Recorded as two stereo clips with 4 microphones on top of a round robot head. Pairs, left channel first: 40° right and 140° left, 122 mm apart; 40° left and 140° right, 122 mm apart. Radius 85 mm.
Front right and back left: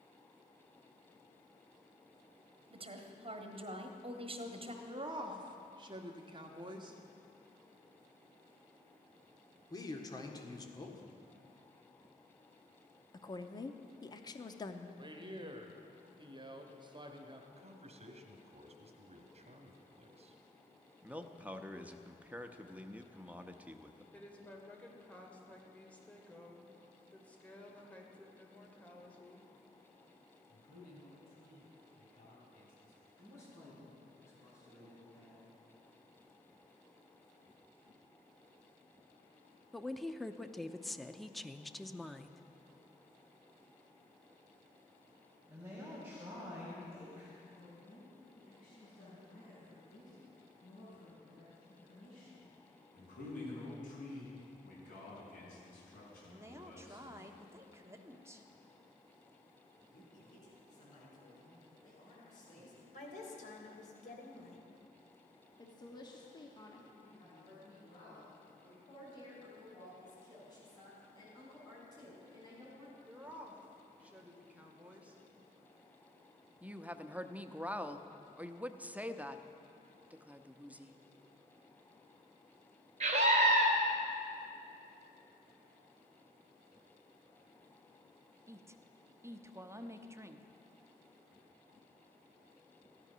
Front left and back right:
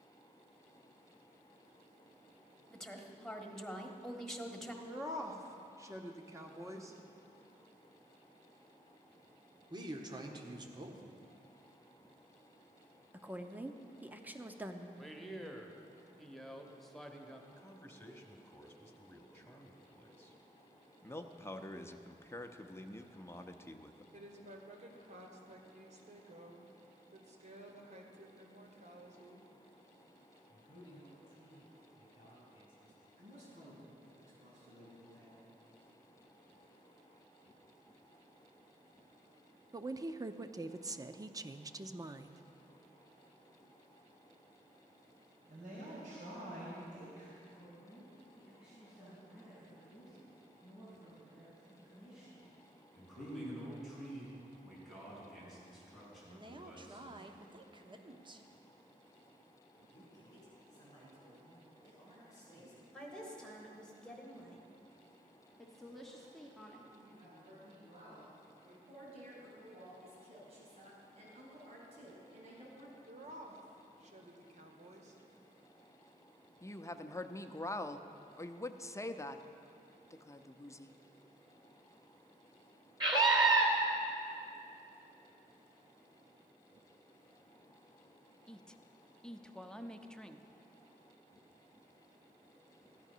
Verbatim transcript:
The turf, hard and dry, only showed the track. They're off, shouted the cowboys. We are trying to use rope. Accordingly, the action was done. Wait here, he yelled, sliding down. Conversation, of course, was the real charm of the place. Milk powder is a comparatively new commodity with them. It is by rugged paths like these they go, that scale the heights of immortality. Including the most fun But when he heard what David said, he changed his mind. And they all tried. Including an old tree, we guard against destruction. And they all tried, but they couldn't. By this time, it was getting late. It's deliciously honest. Poor dear Uncle Walt is killed, she said, and Uncle Art too, and I don't want to growl, shouted the cowboys. You haven't heard me growl, or you wouldn't say that, declared the woozy. Eat, eat while I make drink.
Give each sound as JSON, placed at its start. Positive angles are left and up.
{"t": 2.7, "sound": "a woman speaking", "azimuth_deg": 130, "distance_m": 1.5}
{"t": 4.8, "sound": "a woman speaking", "azimuth_deg": 170, "distance_m": 1.5}
{"t": 9.7, "sound": "a man speaking", "azimuth_deg": -90, "distance_m": 1.7}
{"t": 13.1, "sound": "a woman speaking", "azimuth_deg": -70, "distance_m": 0.8}
{"t": 15.0, "sound": "a man speaking", "azimuth_deg": 130, "distance_m": 1.6}
{"t": 17.5, "sound": "a man speaking", "azimuth_deg": 120, "distance_m": 1.3}
{"t": 21.0, "sound": "a man speaking", "azimuth_deg": 75, "distance_m": 0.7}
{"t": 24.1, "sound": "a woman speaking", "azimuth_deg": -120, "distance_m": 2.0}
{"t": 30.5, "sound": "a man speaking", "azimuth_deg": -10, "distance_m": 4.5}
{"t": 33.2, "sound": "a man speaking", "azimuth_deg": -110, "distance_m": 6.5}
{"t": 39.7, "sound": "a woman speaking", "azimuth_deg": -130, "distance_m": 0.6}
{"t": 45.5, "sound": "a woman speaking", "azimuth_deg": -140, "distance_m": 3.5}
{"t": 47.4, "sound": "a woman speaking", "azimuth_deg": -55, "distance_m": 4.5}
{"t": 52.9, "sound": "a man speaking", "azimuth_deg": -50, "distance_m": 5.5}
{"t": 56.3, "sound": "a woman speaking", "azimuth_deg": -165, "distance_m": 1.3}
{"t": 59.9, "sound": "a man speaking", "azimuth_deg": -20, "distance_m": 6.5}
{"t": 62.9, "sound": "a woman speaking", "azimuth_deg": -40, "distance_m": 3.0}
{"t": 65.6, "sound": "a woman speaking", "azimuth_deg": -45, "distance_m": 1.3}
{"t": 66.9, "sound": "a woman speaking", "azimuth_deg": -90, "distance_m": 6.0}
{"t": 68.9, "sound": "a woman speaking", "azimuth_deg": -100, "distance_m": 5.0}
{"t": 73.1, "sound": "a woman speaking", "azimuth_deg": -145, "distance_m": 2.0}
{"t": 76.6, "sound": "a woman speaking", "azimuth_deg": 75, "distance_m": 0.7}
{"t": 83.0, "sound": "a scream", "azimuth_deg": 170, "distance_m": 2.5}
{"t": 88.5, "sound": "a woman speaking", "azimuth_deg": 115, "distance_m": 0.8}